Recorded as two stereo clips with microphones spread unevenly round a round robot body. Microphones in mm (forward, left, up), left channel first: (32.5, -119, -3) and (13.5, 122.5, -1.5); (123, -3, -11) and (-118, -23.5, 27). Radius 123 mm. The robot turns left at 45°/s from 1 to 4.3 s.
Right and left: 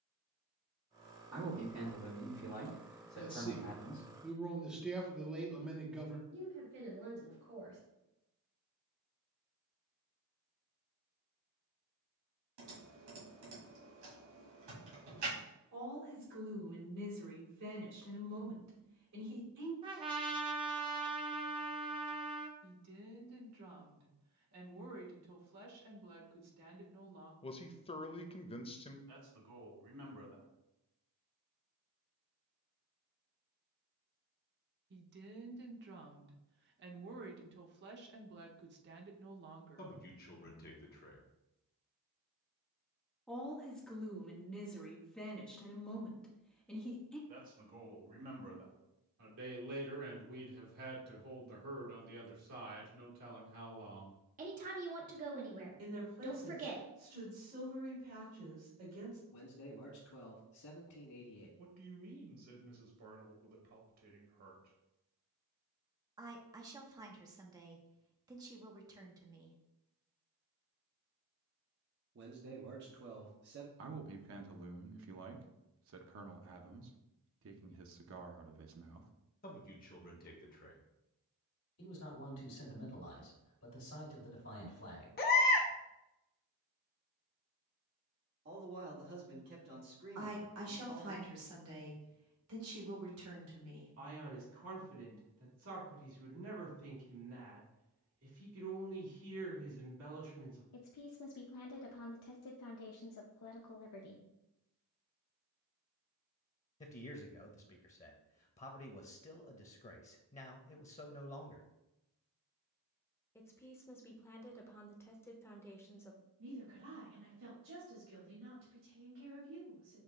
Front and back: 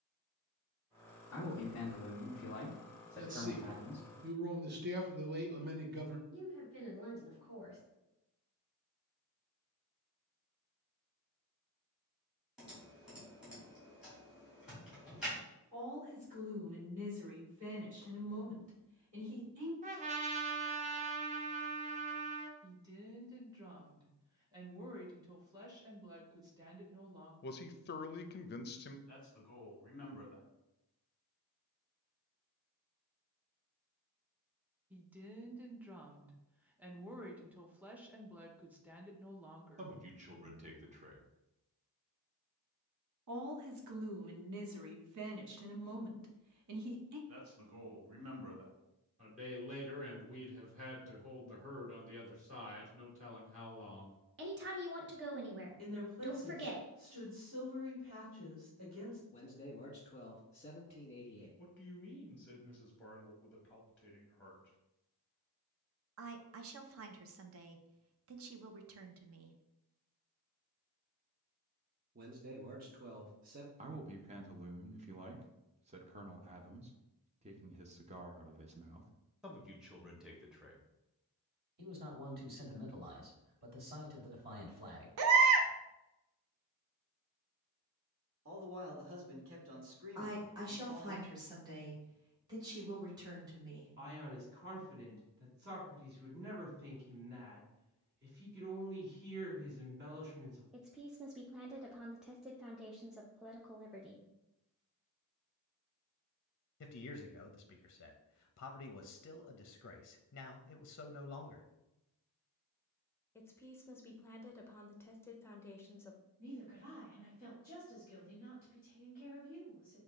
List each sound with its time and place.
1.3 s a man speaking: 5° left, 1.6 m; by 4.0 s 115° right, 1.6 m
3.2 s a man speaking: 130° right, 0.9 m; by 6.2 s straight behind, 0.9 m
6.3 s a woman speaking: 140° left, 1.7 m
12.6 s typing on a keyboard: 95° left, 2.5 m
15.7 s a woman speaking: 120° left, 2.5 m
19.8 s a trumpet: 140° left, 0.6 m
22.6 s a woman speaking: 105° left, 1.5 m
27.4 s a man speaking: 20° right, 0.5 m
29.1 s a man speaking: 90° left, 2 m
34.9 s a woman speaking: 95° left, 0.7 m
39.8 s a man speaking: 115° right, 1.0 m
43.3 s a woman speaking: 170° right, 1.0 m
47.3 s a man speaking: 150° left, 1.6 m
49.2 s a man speaking: 120° left, 2.5 m
54.4 s a woman speaking: 145° left, 0.8 m
55.8 s a woman speaking: 130° left, 2 m
59.3 s a man speaking: 60° right, 1.2 m
61.6 s a man speaking: 85° left, 1.1 m
66.2 s a woman speaking: 165° left, 0.7 m
72.2 s a man speaking: 130° left, 0.6 m
73.8 s a man speaking: 120° left, 0.7 m
79.4 s a man speaking: 75° right, 0.9 m
81.8 s a man speaking: 120° right, 1.9 m
85.2 s a baby crying: 140° right, 0.6 m
88.5 s a man speaking: 145° left, 1.4 m
90.2 s a woman speaking: 105° left, 1.5 m
94.0 s a man speaking: 135° left, 2 m
100.7 s a woman speaking: 85° right, 0.5 m
106.8 s a man speaking: 25° right, 0.5 m
113.3 s a woman speaking: 25° right, 0.6 m
116.4 s a woman speaking: 100° left, 2.5 m